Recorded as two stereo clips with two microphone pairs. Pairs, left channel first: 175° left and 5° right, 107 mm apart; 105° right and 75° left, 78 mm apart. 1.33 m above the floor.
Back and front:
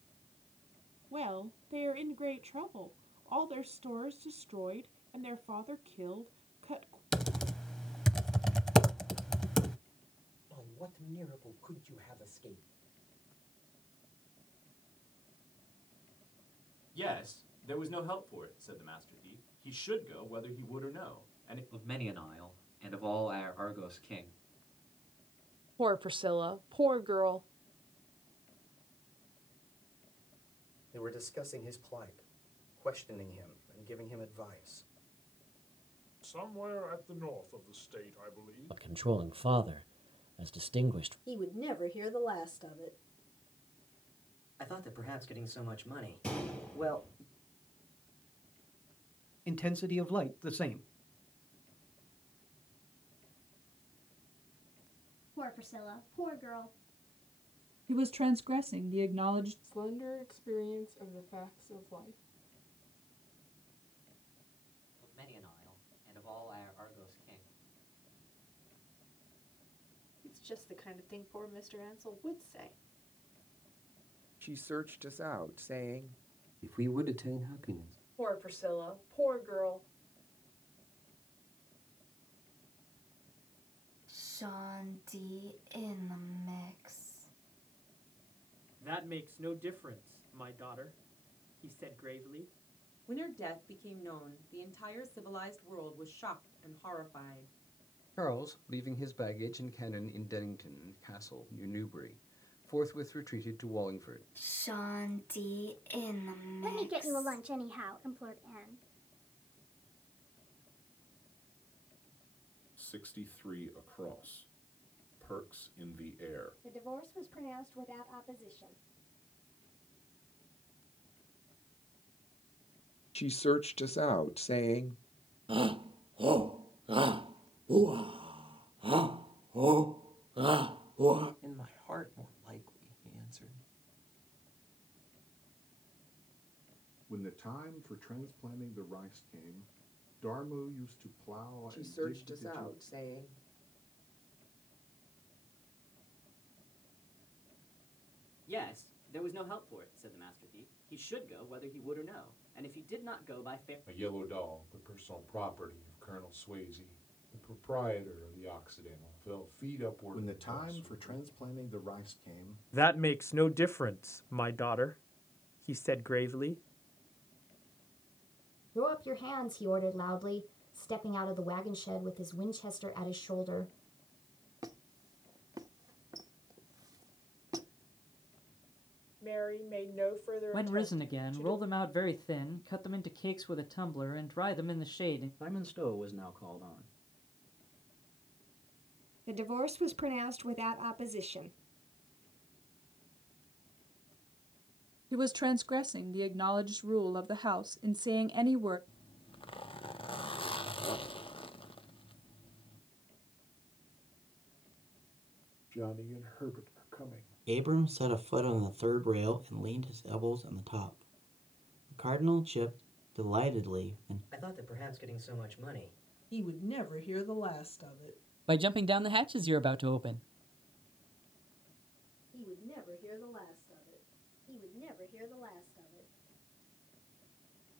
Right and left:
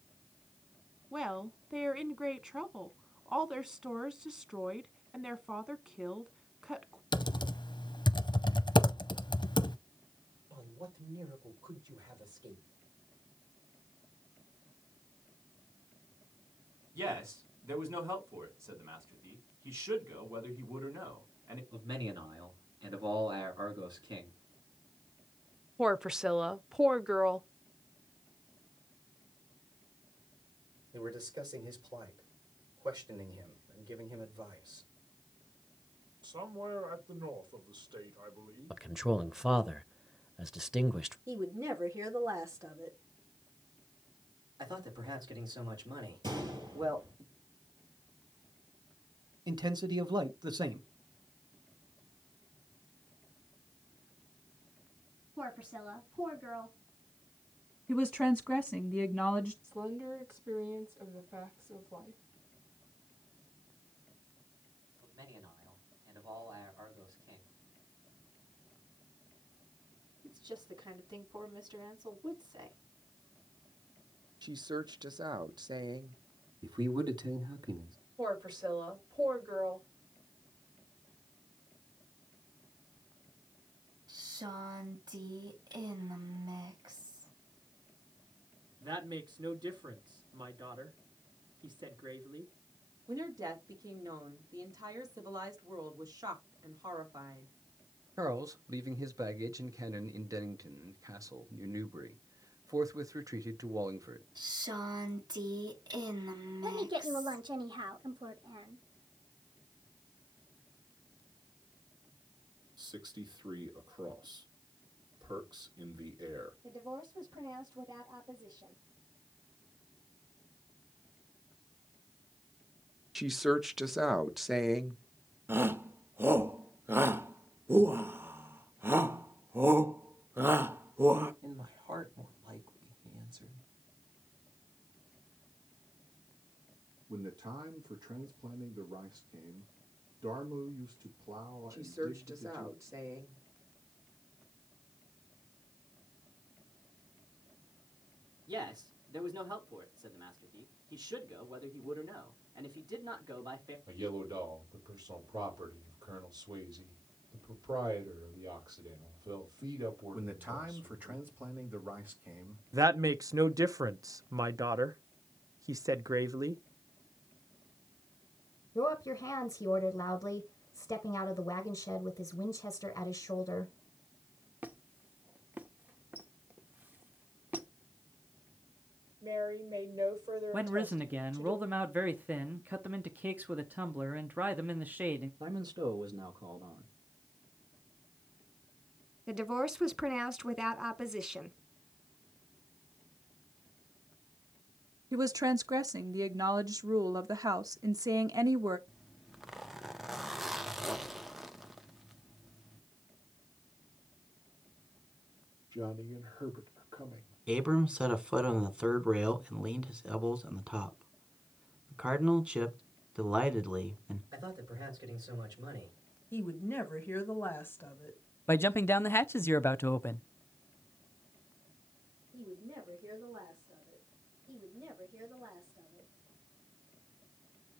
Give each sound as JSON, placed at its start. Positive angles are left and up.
{"t": 1.1, "sound": "a woman speaking", "azimuth_deg": -5, "distance_m": 1.1}
{"t": 7.1, "sound": "typing on a keyboard", "azimuth_deg": -105, "distance_m": 0.6}
{"t": 10.5, "sound": "a man speaking", "azimuth_deg": 110, "distance_m": 5.5}
{"t": 16.9, "sound": "a man speaking", "azimuth_deg": 125, "distance_m": 4.0}
{"t": 21.7, "sound": "a man speaking", "azimuth_deg": 85, "distance_m": 3.5}
{"t": 25.8, "sound": "a woman speaking", "azimuth_deg": -5, "distance_m": 0.5}
{"t": 30.9, "sound": "a man speaking", "azimuth_deg": 105, "distance_m": 5.5}
{"t": 36.2, "sound": "a man speaking", "azimuth_deg": 80, "distance_m": 2.0}
{"t": 38.7, "sound": "a man speaking", "azimuth_deg": -10, "distance_m": 0.7}
{"t": 41.3, "sound": "a woman speaking", "azimuth_deg": 125, "distance_m": 2.5}
{"t": 44.6, "sound": "a man speaking", "azimuth_deg": 105, "distance_m": 4.0}
{"t": 46.2, "sound": "a gunshot", "azimuth_deg": 95, "distance_m": 5.5}
{"t": 49.5, "sound": "a man speaking", "azimuth_deg": 95, "distance_m": 1.3}
{"t": 55.4, "sound": "a woman speaking", "azimuth_deg": 140, "distance_m": 2.5}
{"t": 57.9, "sound": "a woman speaking", "azimuth_deg": -15, "distance_m": 0.9}
{"t": 59.6, "sound": "a woman speaking", "azimuth_deg": 130, "distance_m": 2.5}
{"t": 65.0, "sound": "a man speaking", "azimuth_deg": 115, "distance_m": 6.0}
{"t": 70.2, "sound": "a woman speaking", "azimuth_deg": 95, "distance_m": 4.0}
{"t": 74.4, "sound": "a woman speaking", "azimuth_deg": 60, "distance_m": 0.8}
{"t": 76.6, "sound": "a man speaking", "azimuth_deg": 60, "distance_m": 1.8}
{"t": 78.2, "sound": "a woman speaking", "azimuth_deg": 100, "distance_m": 4.5}
{"t": 84.1, "sound": "a woman speaking", "azimuth_deg": 60, "distance_m": 1.7}
{"t": 88.8, "sound": "a woman speaking", "azimuth_deg": 65, "distance_m": 1.9}
{"t": 93.1, "sound": "a woman speaking", "azimuth_deg": 110, "distance_m": 3.0}
{"t": 98.2, "sound": "a man speaking", "azimuth_deg": 115, "distance_m": 1.0}
{"t": 104.3, "sound": "a woman speaking", "azimuth_deg": 100, "distance_m": 3.0}
{"t": 106.6, "sound": "a woman speaking", "azimuth_deg": 70, "distance_m": 1.7}
{"t": 112.8, "sound": "a man speaking", "azimuth_deg": 95, "distance_m": 2.0}
{"t": 116.6, "sound": "a woman speaking", "azimuth_deg": 95, "distance_m": 5.5}
{"t": 123.2, "sound": "a woman speaking", "azimuth_deg": 160, "distance_m": 0.9}
{"t": 125.5, "sound": "a shout", "azimuth_deg": 15, "distance_m": 0.9}
{"t": 131.4, "sound": "a woman speaking", "azimuth_deg": 75, "distance_m": 2.5}
{"t": 137.1, "sound": "a man speaking", "azimuth_deg": 95, "distance_m": 1.6}
{"t": 141.7, "sound": "a woman speaking", "azimuth_deg": 120, "distance_m": 2.5}
{"t": 148.5, "sound": "a man speaking", "azimuth_deg": 105, "distance_m": 3.5}
{"t": 153.9, "sound": "a man speaking", "azimuth_deg": 100, "distance_m": 3.5}
{"t": 160.1, "sound": "a man speaking", "azimuth_deg": 140, "distance_m": 2.0}
{"t": 162.7, "sound": "a woman speaking", "azimuth_deg": 110, "distance_m": 0.5}
{"t": 168.8, "sound": "a woman speaking", "azimuth_deg": -140, "distance_m": 1.4}
{"t": 174.6, "sound": "a squeak", "azimuth_deg": 20, "distance_m": 0.7}
{"t": 179.2, "sound": "a woman speaking", "azimuth_deg": 105, "distance_m": 6.5}
{"t": 180.5, "sound": "a man speaking", "azimuth_deg": 135, "distance_m": 0.8}
{"t": 185.4, "sound": "a man speaking", "azimuth_deg": 95, "distance_m": 1.8}
{"t": 189.3, "sound": "a woman speaking", "azimuth_deg": -5, "distance_m": 1.1}
{"t": 195.1, "sound": "a woman speaking", "azimuth_deg": 40, "distance_m": 0.9}
{"t": 198.9, "sound": "a zipper", "azimuth_deg": 160, "distance_m": 0.7}
{"t": 205.7, "sound": "a man speaking", "azimuth_deg": 105, "distance_m": 3.0}
{"t": 207.5, "sound": "a man speaking", "azimuth_deg": 0, "distance_m": 1.3}
{"t": 214.3, "sound": "a man speaking", "azimuth_deg": 105, "distance_m": 6.0}
{"t": 216.3, "sound": "a woman speaking", "azimuth_deg": -165, "distance_m": 1.3}
{"t": 218.5, "sound": "a man speaking", "azimuth_deg": -45, "distance_m": 0.5}
{"t": 222.3, "sound": "a woman speaking", "azimuth_deg": 120, "distance_m": 3.5}
{"t": 224.5, "sound": "a woman speaking", "azimuth_deg": 120, "distance_m": 5.5}